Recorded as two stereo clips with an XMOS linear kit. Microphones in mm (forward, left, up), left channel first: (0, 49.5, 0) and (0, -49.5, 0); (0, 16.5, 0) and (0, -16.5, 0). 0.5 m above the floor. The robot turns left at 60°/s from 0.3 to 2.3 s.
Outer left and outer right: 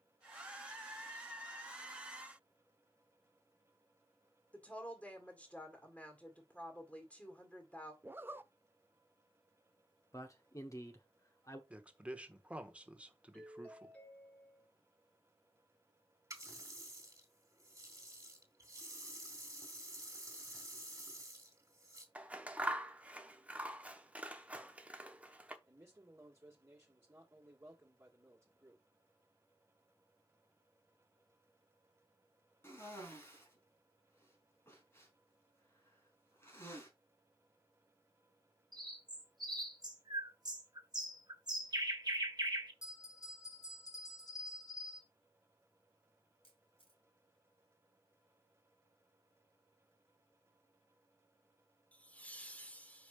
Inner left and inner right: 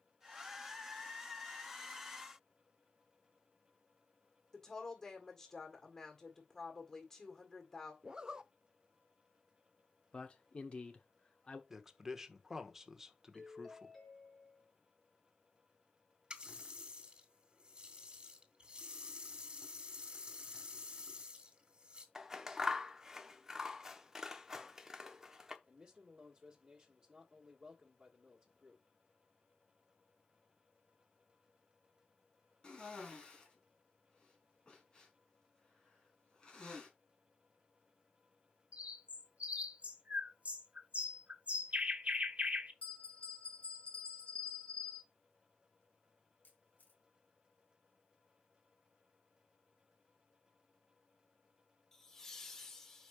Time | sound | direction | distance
4.5 | a woman speaking | 15° left (ahead or behind) | 1.8 m
8.0 | a zipper | 20° right (ahead or behind) | 0.5 m
10.1 | a man speaking | 30° left (ahead or behind) | 0.9 m
11.7 | a man speaking | 10° right (ahead or behind) | 1.1 m
13.3 | a doorbell | 15° left (ahead or behind) | 3 m
16.3 | a running tap | 35° right (ahead or behind) | 2.0 m
22.1 | scissors | 15° right (ahead or behind) | 0.9 m
25.7 | a man speaking | 25° right (ahead or behind) | 1.7 m
32.6 | a cough | 25° left (ahead or behind) | 4 m
38.7 | a bird | 40° right (ahead or behind) | 1.4 m
42.8 | a bell | 35° left (ahead or behind) | 3.5 m
46.4 | a camera shutter | 65° left (ahead or behind) | 3.5 m
51.9 | laughter | 15° left (ahead or behind) | 1.5 m